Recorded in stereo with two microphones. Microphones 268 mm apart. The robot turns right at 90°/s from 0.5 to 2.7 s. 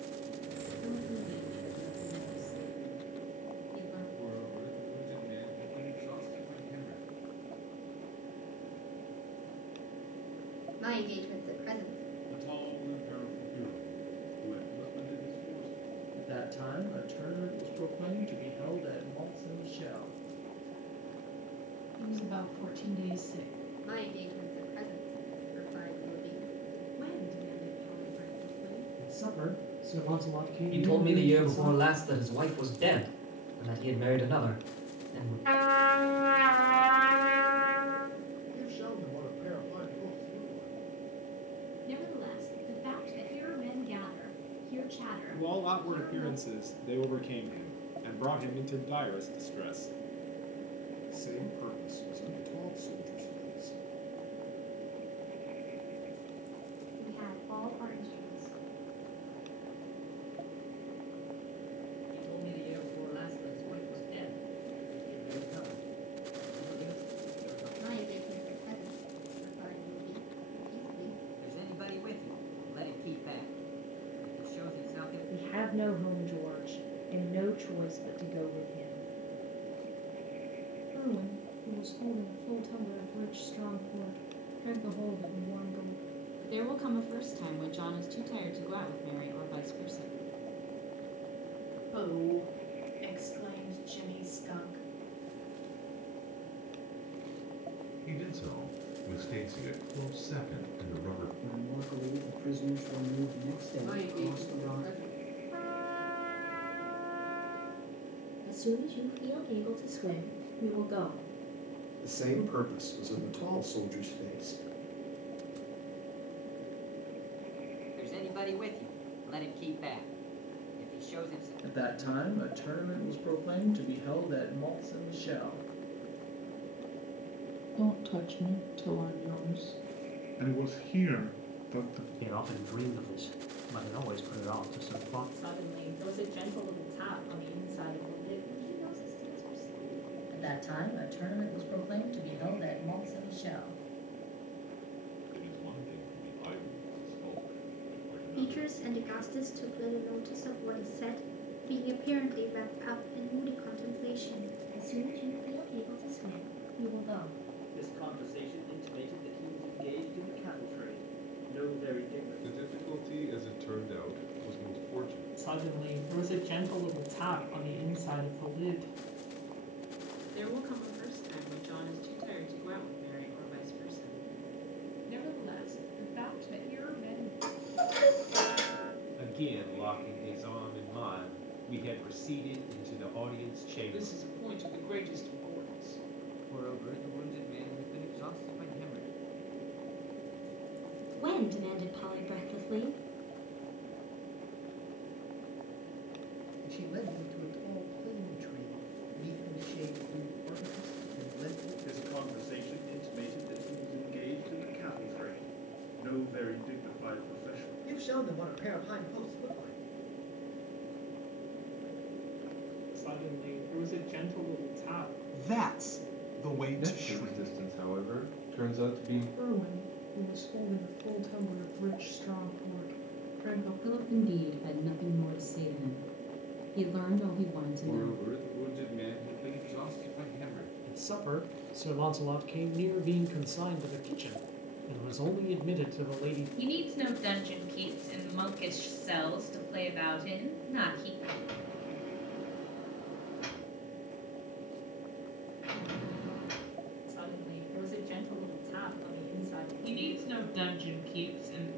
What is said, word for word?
My engagements at present. A tall and powerful hero who had uplifted his forces. At that time, a tournament was proclaimed to be held at Mont Saint-Michel. He was about fourteen days sick. My engagements at present, replied Willoughby. When? Demanded Polly breathlessly. At supper, Sir Launcelot came. He told me the year before last that his wife was dead, and that he had married another. And you've shown me what a pair of fine books you are. Nevertheless, the fact that here men gather, hear chatter. To all outward appearances, they overcame him, and brought him into direst distress. The same purpose was in the tall soldier's place. We had all our instruments. He told me the year before last that his wife was dead. He had married another. My engagements at present, replied Willoughby. Is anybody with you? Let him keep back. If he shows himself, we have no home, George, and no choice but to go with him. Erwin, who was holding a full tumbler of rich, strong port, drank the whole of it in one gulp. There will come a first time when John is too tired to go out with Mary, or vice versa. Oh, exclaimed Jimmy Skunk. He did so, with Stacy a close second in the rubber. And luckily, the prisoners were moved next day across the rock. As soon as you feel able to swim, we will go. The same purpose was in the tall soldier's face. If there's anybody with you, let him keep back. If he shows himself. At that time, a tournament was proclaimed to be held at Mont Saint-Michel. Don't touch me till I'm yours. And it was here that the... He had often dreamed of this, but had always put it off to some thought. Suddenly, there was a gentle little tap on the inside of the lid. He knows his things were sleeping. At that time, a tournament was proclaimed to be held at Mont Saint-Michel. It is one thing to be idle and smoke. Beatrice and Augustus took little notice of what he said, being apparently wrapped up in moody contemplation. As soon as you feel able to swim, we will go. This conversation intimated that he was engaged in the cattle trade. No very dignity. The difficulty, as it turned out, was most fortunate. Suddenly, there was a gentle little tap on the inside of the lid. There will come a first time when John is too tired to go out with Mary, or vice versa. Nevertheless, the fact that here are men... Again, locking his arm in mine, we had proceeded into the audience chamber. This is a point of the greatest importance. Moreover, the wounded man has been exhausted by hemorrhage. When? Demanded Polly breathlessly. She led me to a tall plane tree, beneath in the shade of green artifice, and led me. His conversation intimated that he was engaged in the cattle trade. No very dignified profession. You've shown them what a pair of hind hoofs look like. Suddenly, there was a gentle little tap. That's the way to shoot. Resistance, however, turns out to be Erwin, who was holding a full tumbler of rich, strong port. Philip, indeed, had nothing more to say to him. He learned all he wanted to know. Moreover, the wounded man had been exhausted by hemorrhage. At supper, Sir Launcelot came near being consigned to the kitchen, and was only admitted to the lady. He needs no dungeon keeps and monkish cells to play about in, not he. Suddenly, there was a gentle little tap on the inside. He needs no dungeon keeps and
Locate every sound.
0.8 s a woman speaking: 90° right, 3 m; by 4.1 s 80° left, 3 m
4.2 s a man speaking: 15° right (ahead or behind), 3 m
10.8 s a woman speaking: 60° right (ahead or behind), 2.5 m
12.3 s a man speaking: 40° left (ahead or behind), 2.5 m
16.2 s a man speaking: 65° right (ahead or behind), 3 m
22.0 s a woman speaking: 55° right (ahead or behind), 4 m
23.8 s a woman speaking: 60° left (ahead or behind), 1.9 m
26.9 s a woman speaking: 45° left (ahead or behind), 1.9 m
29.0 s a man speaking: 20° right (ahead or behind), 3 m
30.7 s a man speaking: 55° right (ahead or behind), 4 m
35.5 s a trumpet: 35° right (ahead or behind), 3.5 m
38.5 s a man speaking: 25° right (ahead or behind), 3 m
41.9 s a woman speaking: 25° right (ahead or behind), 2 m
45.3 s a man speaking: 30° left (ahead or behind), 1.2 m
51.1 s a man speaking: 30° left (ahead or behind), 1.5 m
57.0 s a woman speaking: 65° right (ahead or behind), 2.5 m
62.1 s a man speaking: 55° left (ahead or behind), 3 m
67.8 s a woman speaking: 15° right (ahead or behind), 3 m
71.4 s a man speaking: 10° right (ahead or behind), 1.4 m
75.3 s a woman speaking: 30° right (ahead or behind), 2 m
80.9 s a woman speaking: 20° right (ahead or behind), 1.9 m
86.4 s a woman speaking: 20° right (ahead or behind), 1.4 m
91.9 s a woman speaking: 45° left (ahead or behind), 2.5 m
98.1 s a man speaking: 40° left (ahead or behind), 3 m
101.4 s a man speaking: 40° right (ahead or behind), 3 m
103.8 s a woman speaking: 45° right (ahead or behind), 3.5 m
105.5 s a trumpet: 50° right (ahead or behind), 3 m
108.5 s a woman speaking: 50° right (ahead or behind), 3 m
112.0 s a man speaking: 60° right (ahead or behind), 3 m
118.0 s a man speaking: centre (ahead or behind), 1.5 m
121.6 s a man speaking: 45° left (ahead or behind), 1.5 m
127.8 s a woman speaking: 20° left (ahead or behind), 1.1 m
130.4 s a man speaking: 35° left (ahead or behind), 1.3 m
132.2 s a man speaking: 20° left (ahead or behind), 1.2 m
135.3 s a woman speaking: 45° right (ahead or behind), 2 m
138.5 s a woman speaking: 25° right (ahead or behind), 3 m
140.3 s a man speaking: 60° left (ahead or behind), 3 m
145.3 s a man speaking: 35° right (ahead or behind), 4 m
148.4 s a woman speaking: 45° left (ahead or behind), 2 m
154.7 s a woman speaking: 35° right (ahead or behind), 3.5 m
157.8 s a man speaking: 65° right (ahead or behind), 3.5 m
162.4 s a man speaking: 20° left (ahead or behind), 1.6 m
165.4 s a woman speaking: 70° right (ahead or behind), 3.5 m
170.3 s a woman speaking: 55° right (ahead or behind), 2.5 m
175.1 s a woman speaking: 30° right (ahead or behind), 1.6 m
177.4 s a chime: 50° left (ahead or behind), 2.5 m
179.2 s a man speaking: 5° right (ahead or behind), 1.5 m
183.9 s a woman speaking: 40° right (ahead or behind), 3.5 m
186.5 s a man speaking: 5° left (ahead or behind), 1.1 m
191.2 s a woman speaking: 20° right (ahead or behind), 1.3 m
196.6 s a man speaking: 40° right (ahead or behind), 1.5 m
201.8 s a man speaking: 40° left (ahead or behind), 2 m
207.8 s a man speaking: 45° left (ahead or behind), 2.5 m
212.9 s a woman speaking: 25° right (ahead or behind), 1.3 m
215.3 s a man speaking: centre (ahead or behind), 1.0 m
216.8 s a man speaking: 60° right (ahead or behind), 3 m
219.4 s a woman speaking: 60° right (ahead or behind), 3 m
223.8 s a woman speaking: 20° right (ahead or behind), 2 m
227.8 s a man speaking: 30° left (ahead or behind), 2.0 m
230.9 s a man speaking: 25° right (ahead or behind), 1.2 m
236.6 s a woman speaking: 30° right (ahead or behind), 2 m
241.2 s a sliding door: 60° right (ahead or behind), 3 m
247.1 s a woman speaking: 40° right (ahead or behind), 1.9 m
249.8 s a woman speaking: 70° right (ahead or behind), 4 m